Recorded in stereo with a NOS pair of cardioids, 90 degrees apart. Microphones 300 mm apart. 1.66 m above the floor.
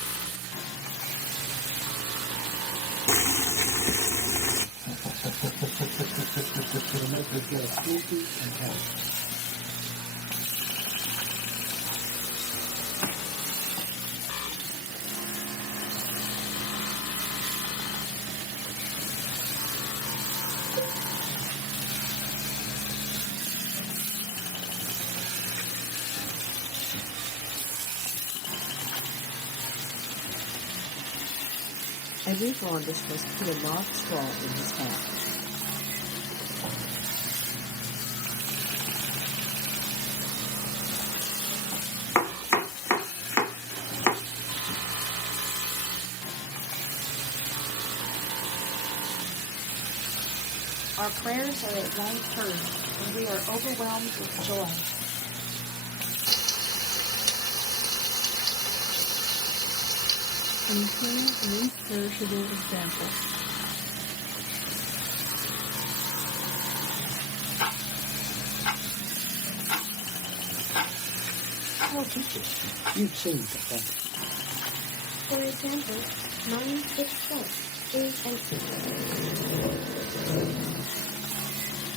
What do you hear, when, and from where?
3.1 s boiling: 10° left, 0.8 m
4.8 s laughter: 15° left, 1.2 m
7.0 s a man speaking: 60° right, 0.6 m
13.0 s crushing: 5° left, 0.7 m
20.8 s a cowbell: 35° right, 0.5 m
32.3 s a woman speaking: 25° left, 0.5 m
42.1 s chopping: 10° left, 0.8 m
51.0 s a woman speaking: straight ahead, 1.0 m
56.3 s frying: 15° right, 0.7 m
60.7 s a woman speaking: 40° left, 0.5 m
67.6 s ticking: 40° left, 1.0 m
71.9 s a man speaking: straight ahead, 0.8 m
75.3 s a woman speaking: 30° left, 0.9 m
78.5 s sawing: 30° left, 0.6 m